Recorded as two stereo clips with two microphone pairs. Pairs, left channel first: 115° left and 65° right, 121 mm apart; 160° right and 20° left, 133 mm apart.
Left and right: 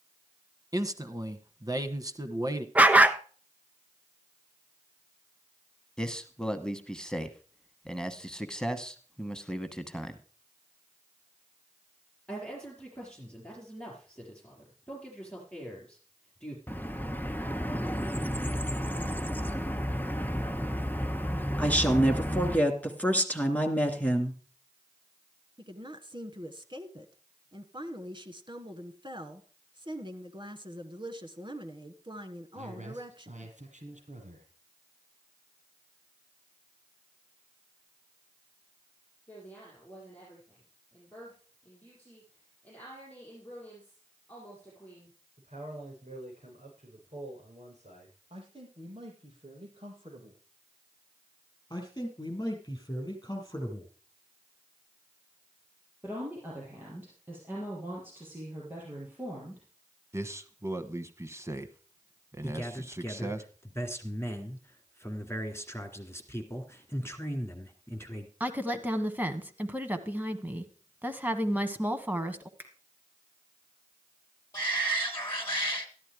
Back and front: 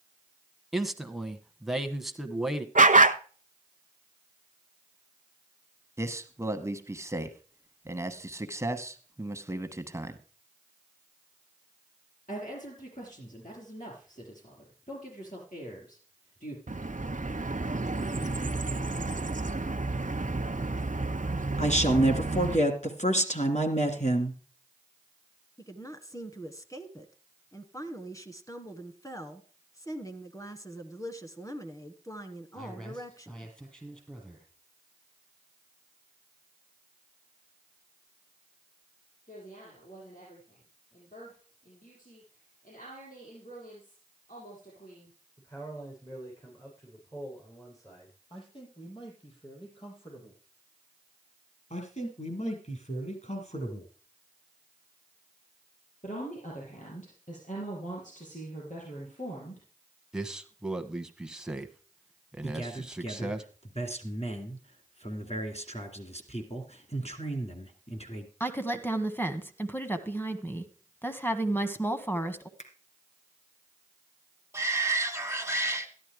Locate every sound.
0.7 s a man speaking: 70° right, 1.1 m
2.8 s a dog barking: 15° left, 0.7 m
6.0 s a man speaking: 45° left, 1.1 m
12.3 s a man speaking: 165° right, 5 m
16.7 s a bird: 40° left, 0.7 m
21.6 s a woman speaking: 170° right, 2.5 m
25.6 s a woman speaking: 100° right, 1.5 m
32.5 s a man speaking: 75° right, 5 m
39.3 s a woman speaking: 165° right, 5.5 m
45.4 s a man speaking: 95° right, 9 m
48.3 s a man speaking: 110° right, 6 m
51.7 s a man speaking: 175° left, 5 m
56.0 s a woman speaking: 140° right, 5 m
60.1 s a man speaking: 60° right, 1.1 m
62.4 s a man speaking: straight behind, 2.5 m
68.4 s a woman speaking: 120° right, 1.3 m
72.6 s a finger snap: 140° right, 2.5 m
74.5 s a shout: 75° left, 1.5 m